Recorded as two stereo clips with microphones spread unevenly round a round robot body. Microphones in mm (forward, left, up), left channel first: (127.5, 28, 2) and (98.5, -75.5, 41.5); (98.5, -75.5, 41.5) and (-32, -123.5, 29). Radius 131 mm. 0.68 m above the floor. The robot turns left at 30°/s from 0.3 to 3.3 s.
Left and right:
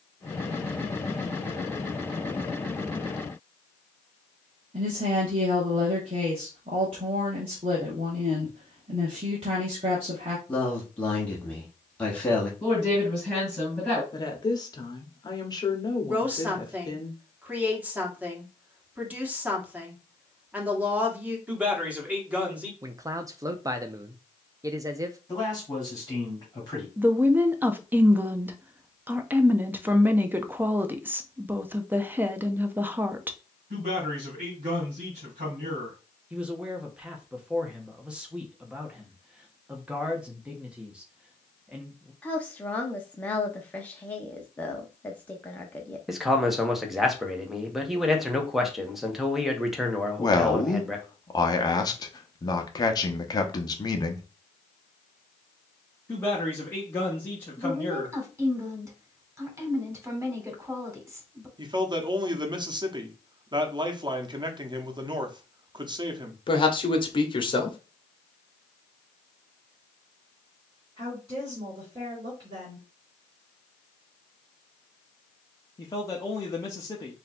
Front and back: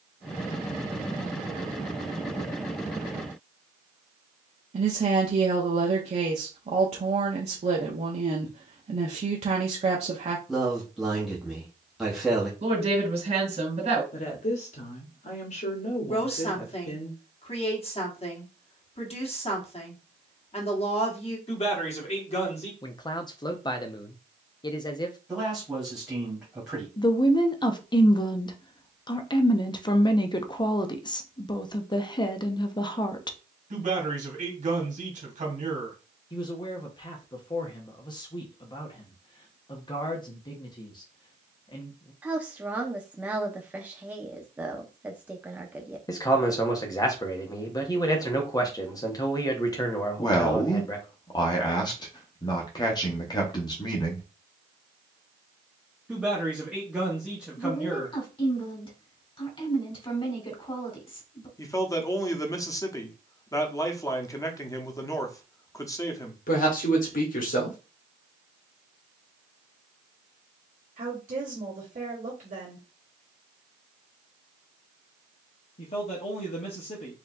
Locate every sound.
4.7 s a woman speaking: 160° right, 0.8 m
10.5 s a man speaking: 120° left, 1.1 m
12.6 s a woman speaking: 150° left, 2.5 m
14.1 s a woman speaking: 55° left, 1.3 m
16.1 s a woman speaking: 20° right, 1.9 m
21.5 s a man speaking: 20° right, 1.9 m
22.8 s a man speaking: 30° right, 0.5 m
25.3 s a man speaking: 125° left, 1.6 m
27.0 s a woman speaking: 10° right, 0.6 m
33.7 s a man speaking: 155° right, 2.5 m
36.3 s a man speaking: 10° left, 0.9 m
42.2 s a woman speaking: 125° left, 0.7 m
46.1 s a man speaking: 40° left, 1.0 m
50.2 s a man speaking: 85° left, 0.8 m
56.1 s a man speaking: 120° left, 0.9 m
57.6 s a woman speaking: 35° right, 2 m
61.6 s a man speaking: 50° right, 1.2 m
66.5 s a man speaking: 55° left, 1.2 m
71.0 s a woman speaking: 175° left, 1.8 m
75.8 s a man speaking: 60° left, 0.8 m